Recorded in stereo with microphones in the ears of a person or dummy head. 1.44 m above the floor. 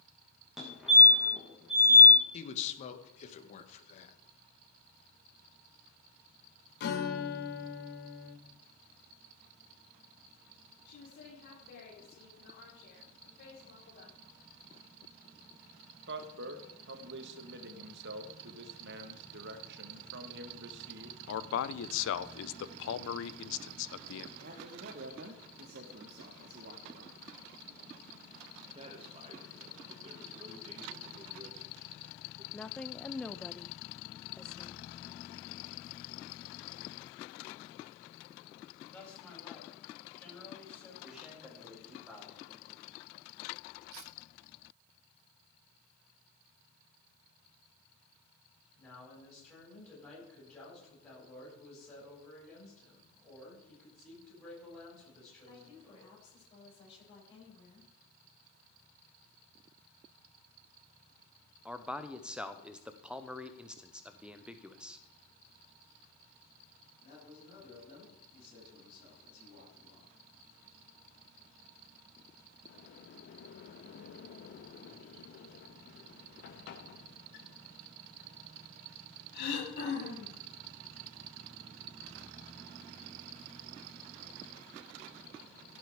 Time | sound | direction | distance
0.6 | a fire alarm | 5° right (ahead or behind) | 2.5 m
2.3 | a man speaking | 50° left (ahead or behind) | 1.7 m
6.8 | a guitar | 65° left (ahead or behind) | 2.5 m
10.8 | a woman speaking | 70° left (ahead or behind) | 3.5 m
16.1 | a man speaking | 65° right (ahead or behind) | 1.6 m
21.3 | a man speaking | 75° left (ahead or behind) | 0.9 m
24.4 | a man speaking | 50° right (ahead or behind) | 1.0 m
28.8 | a man speaking | 30° right (ahead or behind) | 2 m
32.5 | a woman speaking | 10° left (ahead or behind) | 0.7 m
38.9 | a man speaking | 20° left (ahead or behind) | 7 m
41.0 | a man speaking | 5° right (ahead or behind) | 5 m
43.9 | cutlery clinking | 45° right (ahead or behind) | 0.7 m
48.8 | a man speaking | 20° left (ahead or behind) | 7.5 m
55.5 | a woman speaking | 40° left (ahead or behind) | 8.5 m
61.6 | a man speaking | 10° right (ahead or behind) | 0.7 m
67.0 | a man speaking | 45° left (ahead or behind) | 8.5 m
72.7 | a sliding door | 45° left (ahead or behind) | 0.8 m
79.3 | throat clearing | 70° left (ahead or behind) | 7 m